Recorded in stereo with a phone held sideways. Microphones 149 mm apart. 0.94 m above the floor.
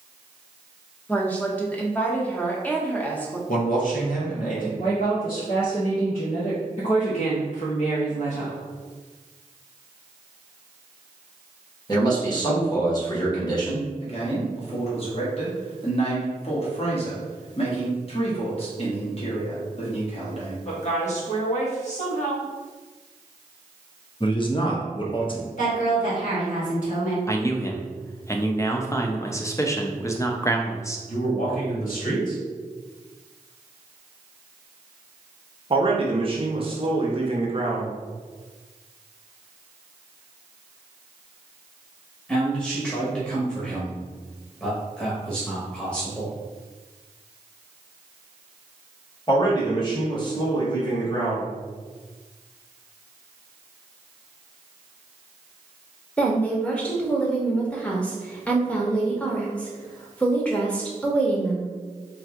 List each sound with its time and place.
1.1 s a woman speaking: 10° left (ahead or behind), 0.8 m
3.5 s a man speaking: 65° left (ahead or behind), 1.4 m
4.8 s a woman speaking: 85° left, 1.6 m
6.8 s a woman speaking: 50° left (ahead or behind), 0.8 m
11.9 s a man speaking: 25° left (ahead or behind), 1.5 m
14.0 s a man speaking: 40° left (ahead or behind), 1.3 m
20.6 s a woman speaking: 50° left (ahead or behind), 1.5 m
24.2 s a man speaking: 35° left (ahead or behind), 0.7 m
25.6 s a woman speaking: 60° left (ahead or behind), 1.8 m
27.3 s a man speaking: 20° left (ahead or behind), 0.6 m
31.1 s a man speaking: 70° left (ahead or behind), 1.9 m
35.7 s a man speaking: 40° right (ahead or behind), 0.8 m
42.3 s a man speaking: 10° left (ahead or behind), 1.4 m
49.3 s a man speaking: 30° left (ahead or behind), 1.6 m
56.2 s a woman speaking: 10° left (ahead or behind), 1.1 m